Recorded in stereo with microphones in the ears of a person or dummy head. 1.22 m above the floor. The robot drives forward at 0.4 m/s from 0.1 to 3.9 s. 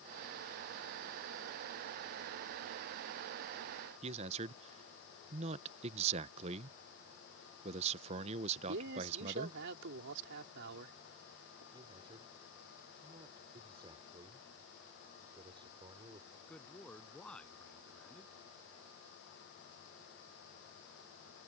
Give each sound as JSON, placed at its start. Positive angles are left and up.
{"t": 4.0, "sound": "a man speaking", "side_deg": -35}
{"t": 8.6, "sound": "a man speaking", "side_deg": -65}
{"t": 11.7, "sound": "a man speaking", "side_deg": -25}
{"t": 16.3, "sound": "a man speaking", "side_deg": 5}